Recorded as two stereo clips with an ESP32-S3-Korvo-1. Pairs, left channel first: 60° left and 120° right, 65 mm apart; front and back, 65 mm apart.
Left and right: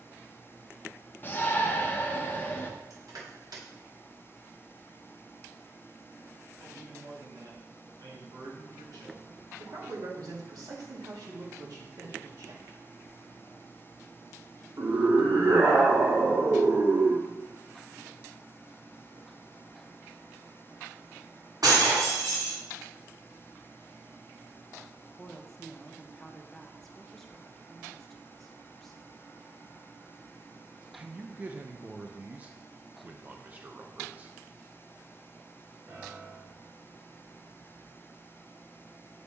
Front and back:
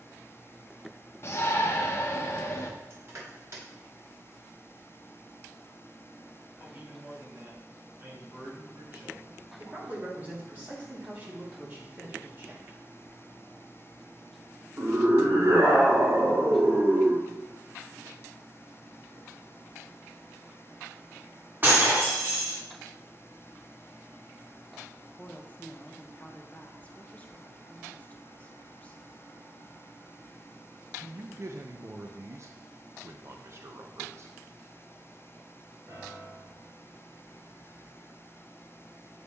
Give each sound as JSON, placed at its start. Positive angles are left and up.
{"t": 1.2, "sound": "a shout", "azimuth_deg": 20, "distance_m": 0.9}
{"t": 2.9, "sound": "crushing", "azimuth_deg": -135, "distance_m": 2.5}
{"t": 6.6, "sound": "a man speaking", "azimuth_deg": -125, "distance_m": 3.5}
{"t": 9.6, "sound": "a man speaking", "azimuth_deg": -120, "distance_m": 2.0}
{"t": 14.8, "sound": "a scream", "azimuth_deg": -140, "distance_m": 1.7}
{"t": 21.6, "sound": "breaking glass", "azimuth_deg": -125, "distance_m": 3.0}
{"t": 25.2, "sound": "a woman speaking", "azimuth_deg": -15, "distance_m": 0.7}
{"t": 30.9, "sound": "a man speaking", "azimuth_deg": 180, "distance_m": 0.6}
{"t": 35.9, "sound": "a piano", "azimuth_deg": -170, "distance_m": 2.5}